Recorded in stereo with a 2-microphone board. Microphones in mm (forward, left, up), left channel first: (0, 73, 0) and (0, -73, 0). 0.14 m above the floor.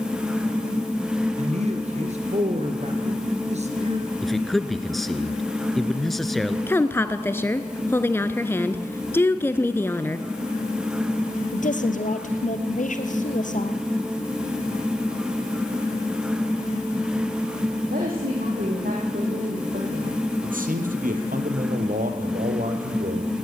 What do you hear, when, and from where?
1.4 s a man speaking: 50° right (ahead or behind), 2.5 m
4.2 s a man speaking: centre (ahead or behind), 1.6 m
6.7 s a woman speaking: 15° left (ahead or behind), 1.6 m
11.5 s a woman speaking: 60° left (ahead or behind), 3 m
17.9 s a woman speaking: 75° right (ahead or behind), 6 m
20.4 s a man speaking: 70° right (ahead or behind), 4 m